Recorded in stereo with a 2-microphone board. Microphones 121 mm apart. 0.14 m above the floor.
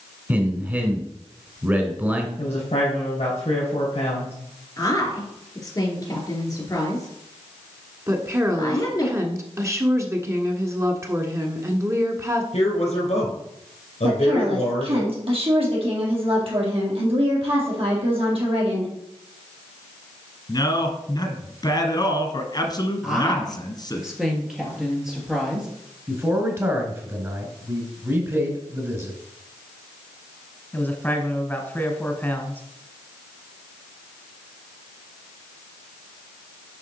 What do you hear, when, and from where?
0.3 s a man speaking: 15° right (ahead or behind), 1.0 m
2.4 s a man speaking: 60° left (ahead or behind), 3 m
4.8 s a woman speaking: 30° left (ahead or behind), 3 m
8.1 s a woman speaking: 25° right (ahead or behind), 1.2 m
12.5 s a man speaking: 65° left (ahead or behind), 3.5 m
14.0 s a woman speaking: 55° right (ahead or behind), 3.5 m
20.5 s a man speaking: 35° left (ahead or behind), 1.4 m
23.0 s a woman speaking: 5° right (ahead or behind), 2.5 m
26.1 s a man speaking: 25° right (ahead or behind), 1.7 m
30.7 s a man speaking: 15° left (ahead or behind), 1.1 m